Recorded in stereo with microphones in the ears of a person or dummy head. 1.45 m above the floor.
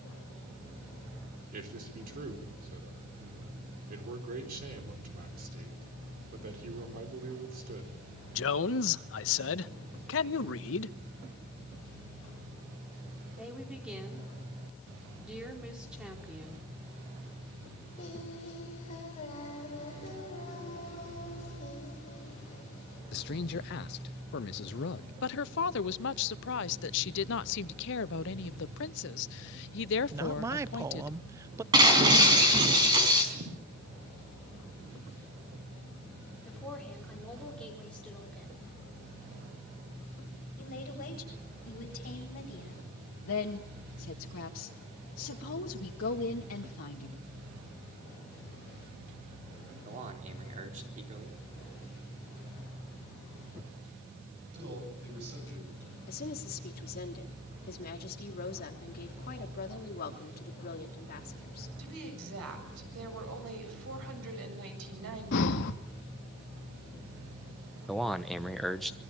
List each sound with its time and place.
1.5 s a man speaking: 50° right (ahead or behind), 4.5 m
8.3 s a man speaking: 75° left (ahead or behind), 1.2 m
13.4 s a woman speaking: 5° right (ahead or behind), 5 m
18.0 s singing: 35° left (ahead or behind), 7 m
23.1 s a man speaking: 60° left (ahead or behind), 0.5 m
25.2 s a woman speaking: 65° left (ahead or behind), 0.9 m
30.1 s a woman speaking: 15° right (ahead or behind), 0.7 m
31.7 s breaking glass: 20° right (ahead or behind), 4.5 m
33.3 s a thud: 45° right (ahead or behind), 6.5 m
36.5 s a woman speaking: 5° left (ahead or behind), 5 m
40.6 s a woman speaking: 55° left (ahead or behind), 8 m
43.2 s a woman speaking: 85° left, 1.9 m
49.9 s a man speaking: 40° right (ahead or behind), 4 m
54.5 s a man speaking: 55° right (ahead or behind), 9.5 m
56.1 s a woman speaking: 55° left (ahead or behind), 3 m
61.8 s a woman speaking: 75° right (ahead or behind), 7.5 m
65.3 s breathing: 65° left (ahead or behind), 1.5 m
67.9 s a man speaking: centre (ahead or behind), 1.2 m